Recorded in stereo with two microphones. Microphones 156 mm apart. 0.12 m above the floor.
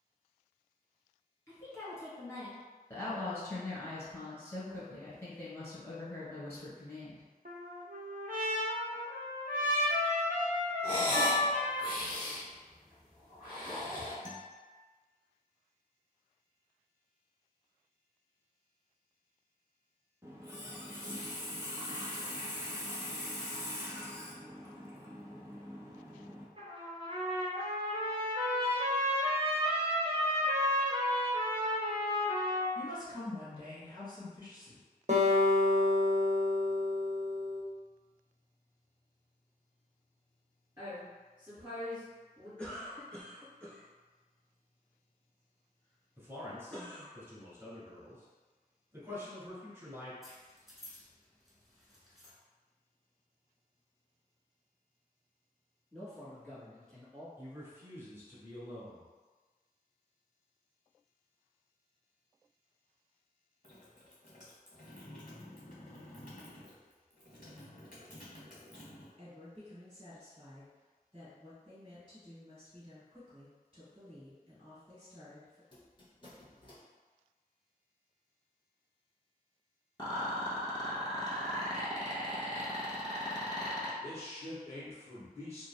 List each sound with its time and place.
1.5 s a woman speaking: 20° left (ahead or behind), 1.2 m
2.9 s a woman speaking: 15° left (ahead or behind), 1.3 m
7.5 s a trumpet: 70° right (ahead or behind), 0.6 m
10.8 s breathing: 15° right (ahead or behind), 1.7 m
14.2 s a guitar: 40° right (ahead or behind), 0.9 m
20.2 s a running tap: 20° right (ahead or behind), 0.8 m
26.6 s a trumpet: 40° right (ahead or behind), 0.7 m
32.8 s a woman speaking: 30° left (ahead or behind), 1.2 m
35.1 s a guitar: 50° right (ahead or behind), 0.8 m
40.8 s a woman speaking: 15° right (ahead or behind), 1.7 m
42.6 s a cough: 5° left (ahead or behind), 1.2 m
46.2 s a man speaking: 15° right (ahead or behind), 1.2 m
50.2 s keys jangling: centre (ahead or behind), 1.0 m
55.9 s a man speaking: 5° left (ahead or behind), 1.2 m
57.4 s a man speaking: 15° right (ahead or behind), 1.1 m
63.6 s dripping: 65° left (ahead or behind), 1.6 m
69.2 s a woman speaking: 30° right (ahead or behind), 1.6 m
75.7 s a squeak: 35° left (ahead or behind), 1.4 m
80.0 s a rattle: 30° left (ahead or behind), 0.8 m
84.0 s a man speaking: 45° left (ahead or behind), 1.8 m